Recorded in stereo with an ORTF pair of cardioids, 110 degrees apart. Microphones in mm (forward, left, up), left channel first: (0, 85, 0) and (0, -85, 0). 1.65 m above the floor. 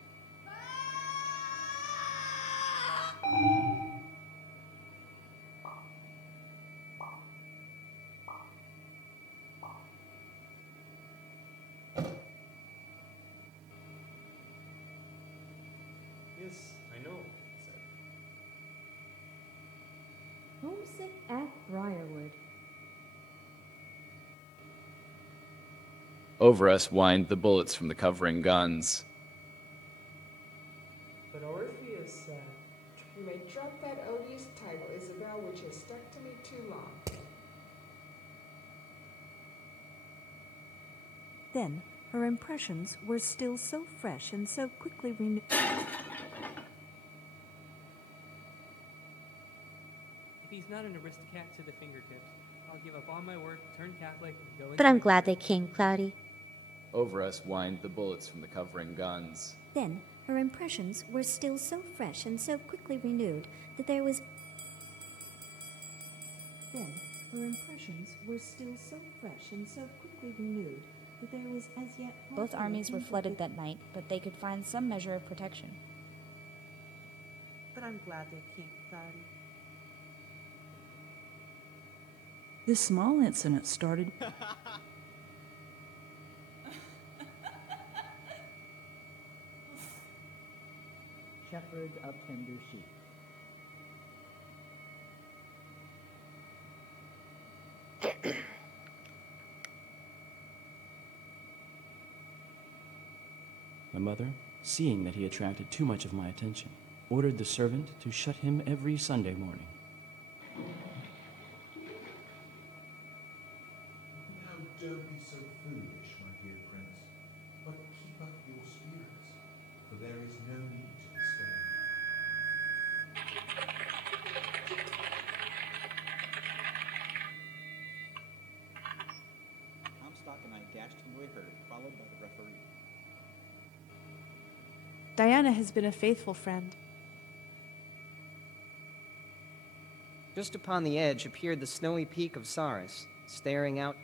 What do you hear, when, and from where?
0.5 s a shout: 65° left, 5.5 m; by 3.1 s 30° left, 3.5 m
3.2 s an alarm: 15° left, 9.5 m
5.6 s a pop: 55° left, 8.5 m
11.9 s a thud: 25° right, 4 m
16.4 s a man speaking: straight ahead, 5.5 m
20.6 s a woman speaking: 20° right, 2 m
26.4 s a man speaking: 5° right, 0.5 m
31.3 s a woman speaking: 15° right, 7.5 m
33.1 s a woman speaking: 35° left, 7.5 m
37.1 s hammering: 20° right, 5 m
41.5 s a woman speaking: 10° left, 0.5 m
45.5 s breaking glass: 10° left, 2.5 m
50.4 s a man speaking: 70° left, 1.9 m
54.8 s a woman speaking: 5° right, 0.5 m
56.9 s a man speaking: 20° right, 1.6 m
59.8 s a woman speaking: 50° right, 1.0 m
64.4 s a bell: 25° right, 8 m
66.7 s a woman speaking: 35° right, 2.5 m
72.4 s a woman speaking: 30° right, 0.9 m
77.8 s a woman speaking: 15° right, 2.5 m
82.7 s a woman speaking: 70° right, 0.8 m
84.2 s laughter: 25° left, 1.6 m
86.6 s a giggle: 45° right, 4.5 m
91.4 s a man speaking: 15° left, 2.0 m
98.0 s throat clearing: 5° right, 0.5 m
103.9 s a man speaking: 45° right, 1.4 m
110.4 s a splash: 50° left, 10 m
114.2 s a man speaking: 60° left, 8 m
121.2 s a flute: 15° right, 1.6 m
123.2 s typing on a keyboard: 60° right, 1.0 m
130.0 s a man speaking: 40° right, 3 m
135.2 s a woman speaking: 55° left, 0.7 m
140.4 s a man speaking: straight ahead, 1.0 m